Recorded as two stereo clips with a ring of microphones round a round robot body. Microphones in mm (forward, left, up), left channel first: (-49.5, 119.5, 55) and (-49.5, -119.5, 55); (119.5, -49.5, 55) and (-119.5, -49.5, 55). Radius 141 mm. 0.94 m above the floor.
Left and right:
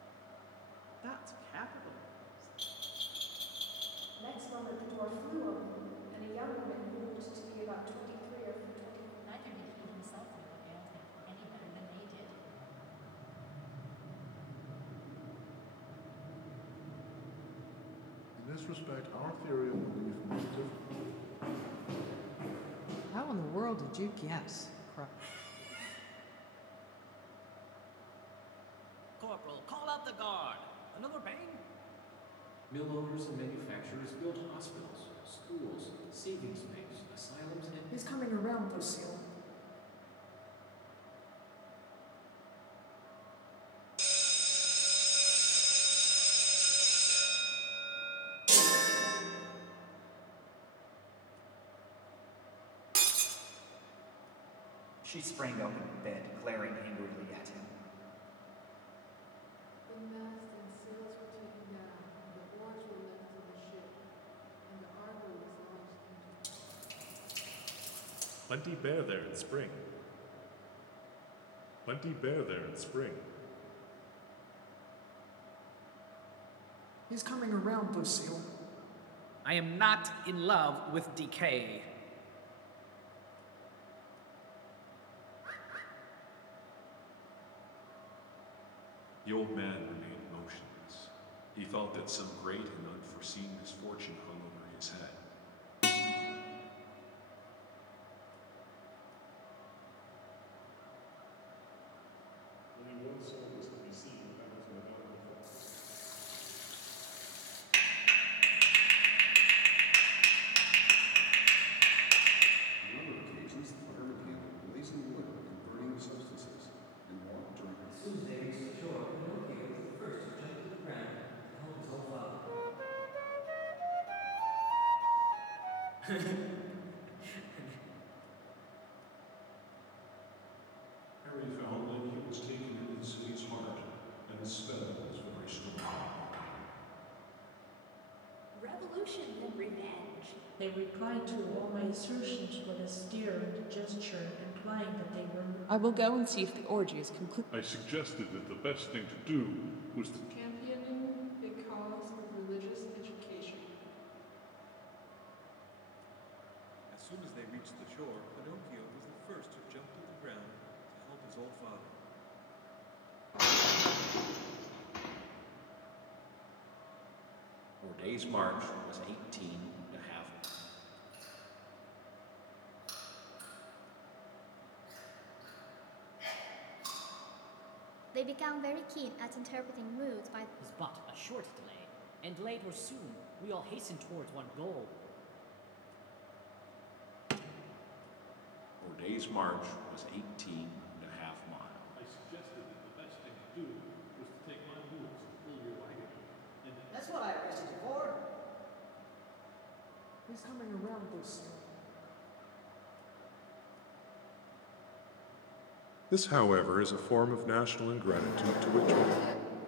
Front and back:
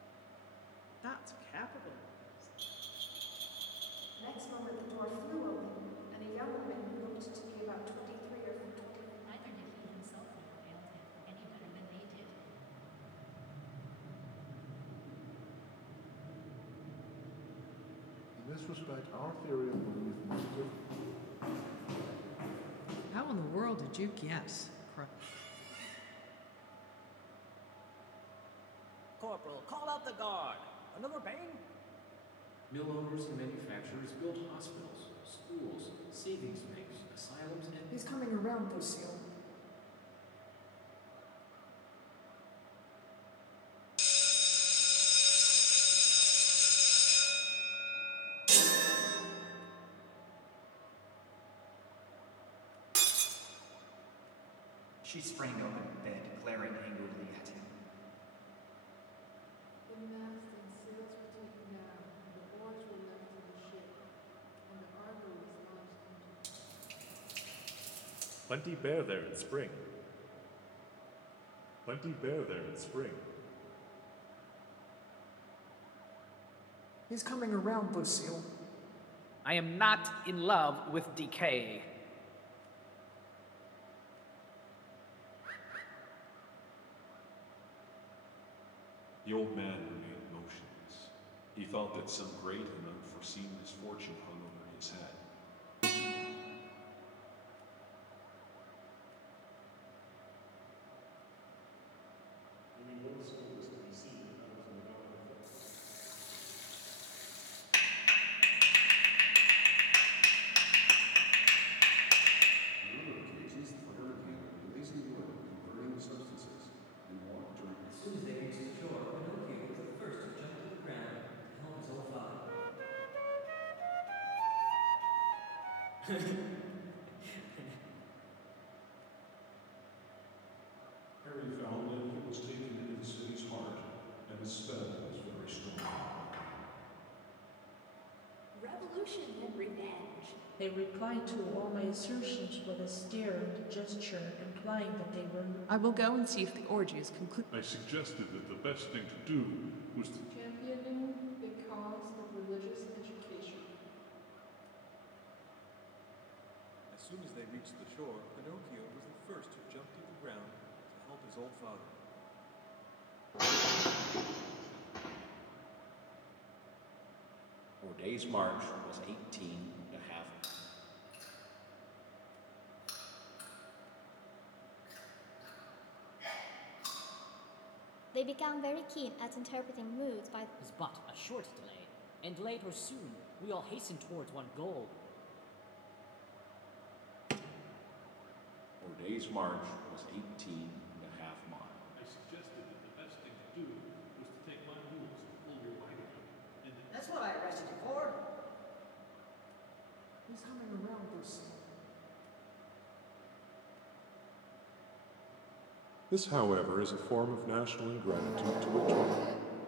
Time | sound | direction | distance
1.0 | a woman speaking | 30° right | 0.7 m
2.6 | a bell | 175° right | 6.5 m
4.2 | a woman speaking | 20° right | 4 m
9.2 | a woman speaking | 165° right | 5.5 m
12.4 | breathing | 145° right | 3 m
18.4 | a man speaking | 70° left | 1.3 m
19.7 | footsteps | 15° right | 1.8 m
23.1 | a woman speaking | 20° left | 0.7 m
25.2 | a squeak | 170° right | 3.5 m
29.2 | a man speaking | 100° right | 0.8 m
32.7 | a man speaking | 40° left | 3 m
37.9 | a woman speaking | 50° left | 1.8 m
44.0 | a bell | 10° right | 1.4 m
48.5 | a chime | 150° right | 3 m
53.0 | breaking glass | 140° right | 1.1 m
55.0 | a man speaking | 170° right | 3.5 m
59.9 | a woman speaking | 45° left | 2.5 m
66.4 | dripping | 160° left | 6 m
68.5 | a man speaking | 100° right | 1.0 m
71.9 | a man speaking | 105° left | 0.9 m
77.1 | a woman speaking | 80° right | 1.3 m
79.5 | a man speaking | 85° right | 0.6 m
85.4 | a bird | 155° right | 0.7 m
89.2 | a man speaking | 65° left | 1.2 m
95.8 | a guitar | 130° left | 1.0 m
102.8 | a man speaking | 130° left | 7 m
105.4 | a running tap | 50° left | 1.2 m
107.7 | a clap | 75° right | 1.6 m
112.8 | a man speaking | 125° left | 5 m
117.8 | a man speaking | 15° left | 5 m
122.5 | a flute | 160° right | 0.6 m
126.0 | laughter | 120° right | 3 m
131.2 | a man speaking | 65° left | 7 m
135.8 | cutlery clinking | 35° right | 7 m
138.5 | a woman speaking | 135° right | 2.5 m
140.6 | a woman speaking | 50° right | 2.0 m
145.7 | a woman speaking | 155° right | 0.7 m
147.5 | a man speaking | 175° right | 1.0 m
150.3 | a woman speaking | 70° left | 3 m
156.9 | a man speaking | 115° right | 1.6 m
163.3 | breaking glass | 75° left | 1.2 m
167.8 | a man speaking | 120° right | 2 m
170.4 | chewing | 20° right | 7 m
176.2 | a sneeze | 80° left | 6 m
178.1 | a woman speaking | 60° right | 0.7 m
180.6 | a man speaking | 55° right | 0.6 m
187.3 | a drawer | 120° right | 0.6 m
188.8 | a man speaking | 110° left | 1.2 m
191.9 | a man speaking | 20° left | 1.7 m
196.9 | a man speaking | 20° right | 3.5 m
200.3 | a woman speaking | 165° left | 1.4 m
206.1 | a man speaking | 115° left | 0.5 m
208.1 | a microwave | 110° left | 0.7 m